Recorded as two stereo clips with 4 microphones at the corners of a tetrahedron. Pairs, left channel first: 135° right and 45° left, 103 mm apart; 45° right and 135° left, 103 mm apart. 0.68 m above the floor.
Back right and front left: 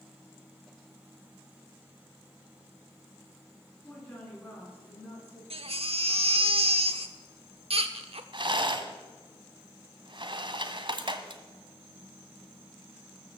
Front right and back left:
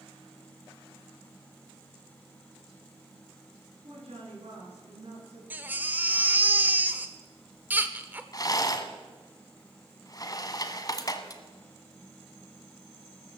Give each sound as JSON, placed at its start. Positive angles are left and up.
{"t": 3.8, "sound": "a woman speaking", "azimuth_deg": 155, "distance_m": 9.0}
{"t": 5.5, "sound": "a baby crying", "azimuth_deg": 65, "distance_m": 1.2}
{"t": 8.3, "sound": "a rattle", "azimuth_deg": 10, "distance_m": 1.3}